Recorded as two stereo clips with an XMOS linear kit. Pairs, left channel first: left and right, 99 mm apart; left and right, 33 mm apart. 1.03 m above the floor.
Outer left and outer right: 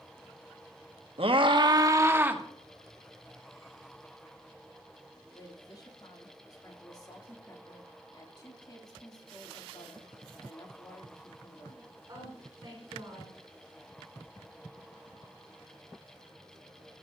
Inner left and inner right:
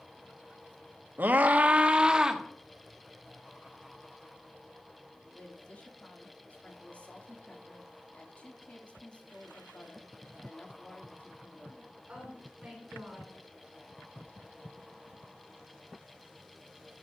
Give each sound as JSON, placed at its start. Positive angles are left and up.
{"t": 1.2, "sound": "a scream", "side_deg": -70, "distance_m": 1.3}
{"t": 5.3, "sound": "a woman speaking", "side_deg": 40, "distance_m": 3.0}
{"t": 12.1, "sound": "a woman speaking", "side_deg": -30, "distance_m": 9.0}